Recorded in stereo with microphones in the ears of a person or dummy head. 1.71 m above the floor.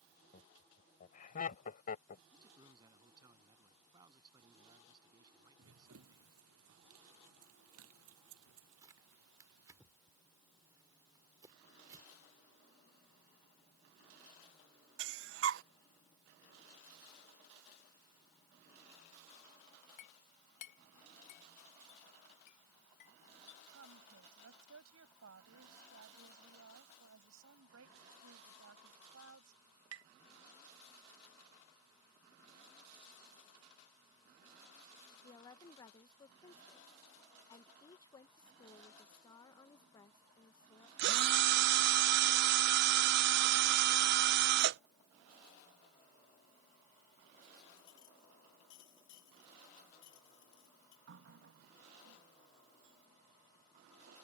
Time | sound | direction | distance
0.3 | laughter | 40° left (ahead or behind) | ?
2.3 | a man speaking | 20° right (ahead or behind) | ?
5.6 | running footsteps | 70° right (ahead or behind) | ?
8.8 | tearing paper | 15° right (ahead or behind) | ?
15.0 | breathing | 70° right (ahead or behind) | ?
20.0 | a clink | 50° left (ahead or behind) | ?
23.7 | a woman speaking | 85° right | ?
29.9 | tapping | 75° right (ahead or behind) | ?
35.2 | a woman speaking | 20° left (ahead or behind) | ?
41.0 | a drill | 55° right (ahead or behind) | ?
47.8 | a clink | 70° left (ahead or behind) | ?
51.1 | a running tap | 60° right (ahead or behind) | ?